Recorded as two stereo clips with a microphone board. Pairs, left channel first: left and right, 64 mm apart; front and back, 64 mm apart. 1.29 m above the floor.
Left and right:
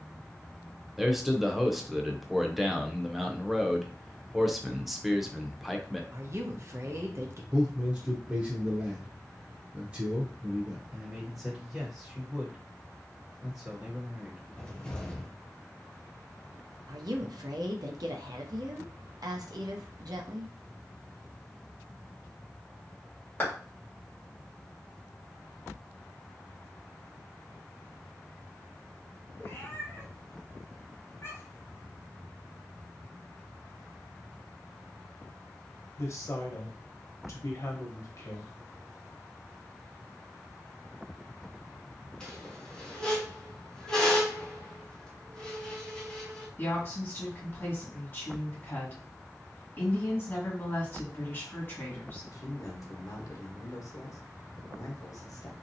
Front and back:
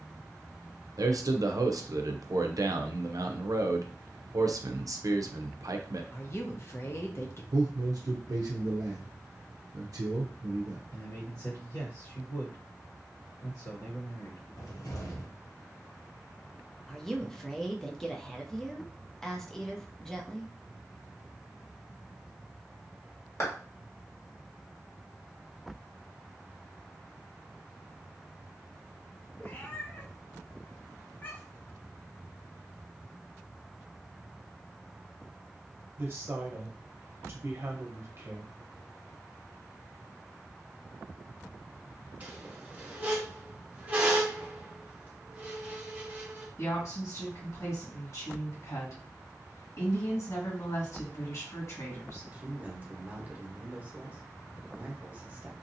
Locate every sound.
1.0 s a man speaking: 175° right, 0.6 m
6.1 s a woman speaking: 45° right, 0.8 m
7.5 s a man speaking: 160° right, 0.6 m
10.9 s a man speaking: 5° right, 1.5 m
14.6 s a cupboard door: 15° left, 0.7 m
16.9 s a woman speaking: 85° right, 0.5 m
23.4 s a clap: 35° left, 1.6 m
29.4 s a cat meowing: 55° left, 0.8 m
36.0 s a woman speaking: 130° left, 1.0 m
42.2 s a squeak: 155° left, 1.0 m
46.6 s a woman speaking: 30° left, 2 m
52.3 s a man speaking: 115° left, 0.9 m